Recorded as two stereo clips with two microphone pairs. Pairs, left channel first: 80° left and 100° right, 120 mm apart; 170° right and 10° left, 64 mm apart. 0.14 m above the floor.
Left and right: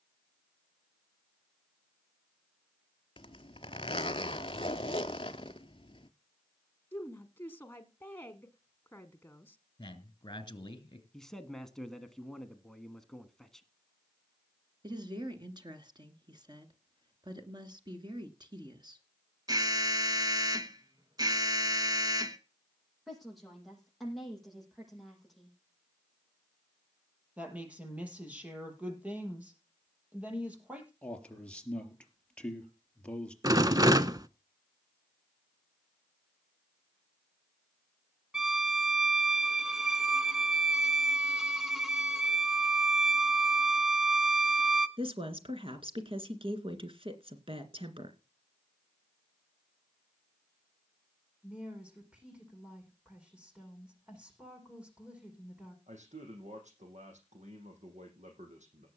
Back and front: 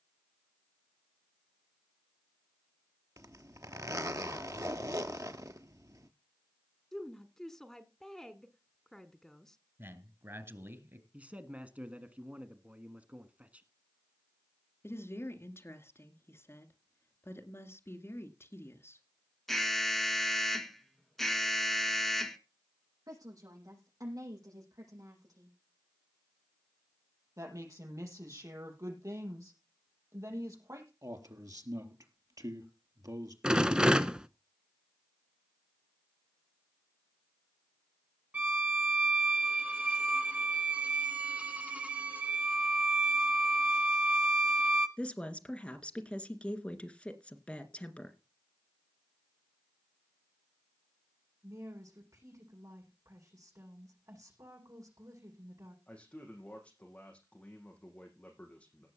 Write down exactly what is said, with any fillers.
Do not do so, I beg, cried the ghost. Then, gradually, it... He said, Master, that if you wanted the boy, you must go and fetch him. It is very interesting, he said, but it must be very tedious. Crystal joined us, amazed at his pertinacity. That makes him miss his share of good things. And then he is quite... Author's note to those... This was perhaps because he gave way to fits of bad temper. Mirrors repeated the light of precious stones, and sparkles glittered in the dark. I stood and watched the last gleam of the white leopardess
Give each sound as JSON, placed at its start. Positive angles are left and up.
{"t": 3.2, "sound": "a zipper", "azimuth_deg": 40, "distance_m": 1.0}
{"t": 6.9, "sound": "a woman speaking", "azimuth_deg": 115, "distance_m": 1.2}
{"t": 9.8, "sound": "a man speaking", "azimuth_deg": 45, "distance_m": 2.5}
{"t": 11.1, "sound": "a man speaking", "azimuth_deg": 0, "distance_m": 1.2}
{"t": 14.8, "sound": "a woman speaking", "azimuth_deg": -140, "distance_m": 2.0}
{"t": 19.5, "sound": "an alarm", "azimuth_deg": -85, "distance_m": 1.5}
{"t": 23.1, "sound": "a woman speaking", "azimuth_deg": -10, "distance_m": 7.0}
{"t": 27.4, "sound": "a woman speaking", "azimuth_deg": -25, "distance_m": 5.5}
{"t": 31.0, "sound": "a man speaking", "azimuth_deg": 0, "distance_m": 3.5}
{"t": 33.4, "sound": "a rattle", "azimuth_deg": -60, "distance_m": 0.6}
{"t": 38.3, "sound": "a violin", "azimuth_deg": -20, "distance_m": 1.5}
{"t": 45.0, "sound": "a woman speaking", "azimuth_deg": -100, "distance_m": 2.0}
{"t": 51.4, "sound": "a woman speaking", "azimuth_deg": -20, "distance_m": 8.5}
{"t": 55.9, "sound": "a man speaking", "azimuth_deg": -100, "distance_m": 5.5}